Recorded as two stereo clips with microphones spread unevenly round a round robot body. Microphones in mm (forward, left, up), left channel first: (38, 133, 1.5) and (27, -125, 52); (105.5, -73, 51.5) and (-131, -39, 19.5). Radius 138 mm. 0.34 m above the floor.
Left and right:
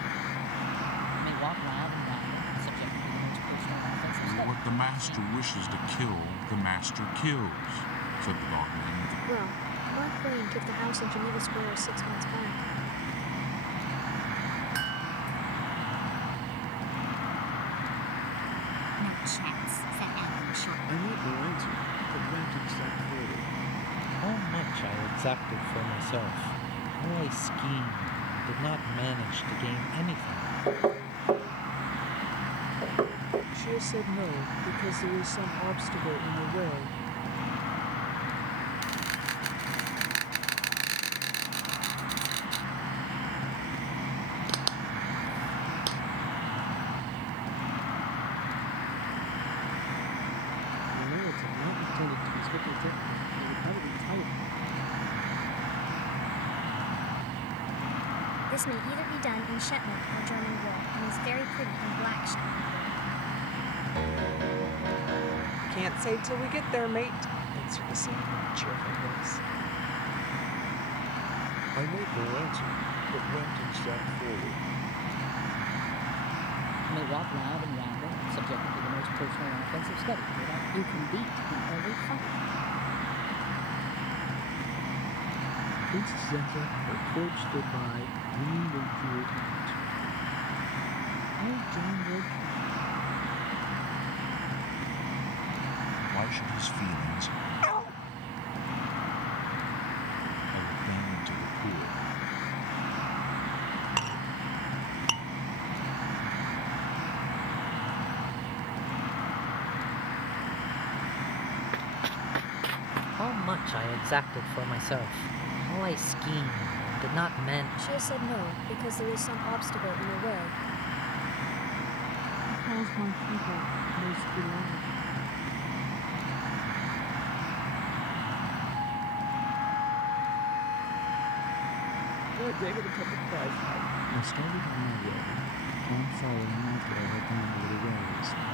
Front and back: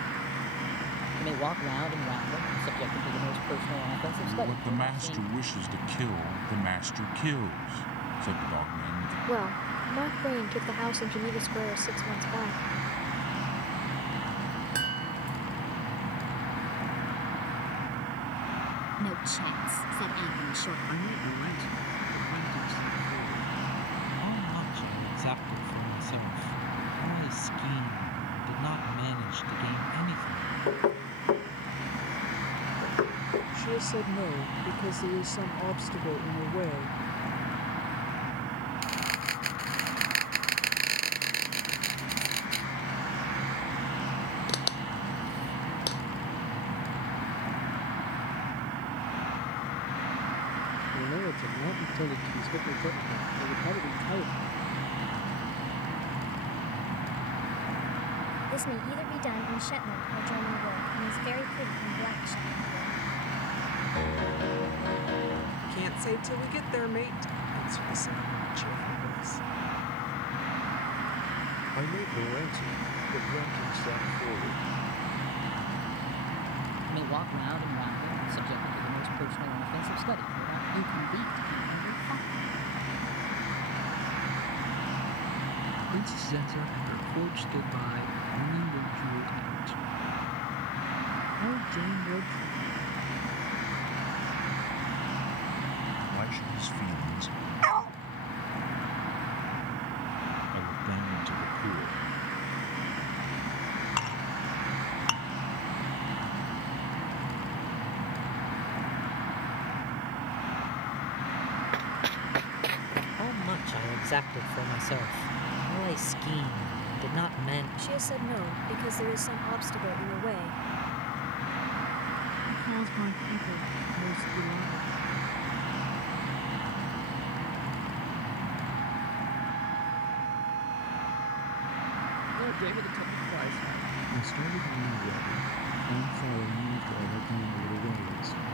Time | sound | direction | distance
1.2 | a man speaking | 90° right | ?
4.2 | a man speaking | 115° left | ?
9.3 | a woman speaking | 120° right | ?
14.8 | a chime | 135° right | ?
19.0 | a woman speaking | 80° right | ?
20.9 | a man speaking | 30° left | ?
24.2 | a man speaking | 25° left | ?
30.7 | knocking | 15° right | ?
33.5 | a woman speaking | 50° right | ?
38.8 | a squeak | 135° right | ?
44.5 | a crack | 55° right | ?
50.9 | a man speaking | 60° right | ?
58.5 | a woman speaking | 50° left | ?
64.0 | a piano | 45° right | ?
65.6 | a woman speaking | 5° left | ?
71.7 | a man speaking | 30° right | ?
76.9 | a man speaking | 165° right | ?
80.7 | a woman speaking | 25° left | ?
85.9 | a man speaking | 165° left | ?
91.4 | a woman speaking | 150° right | ?
96.1 | a man speaking | 35° left | ?
97.6 | a dog barking | 155° left | ?
100.5 | a man speaking | 130° left | ?
104.0 | a clink | 25° right | ?
111.7 | running footsteps | 145° right | ?
113.2 | a man speaking | 15° left | ?
117.8 | a woman speaking | 145° left | ?
122.5 | a woman speaking | 165° right | ?
128.7 | a flute | 120° left | ?
132.4 | a woman speaking | straight behind | ?
134.1 | a man speaking | 50° left | ?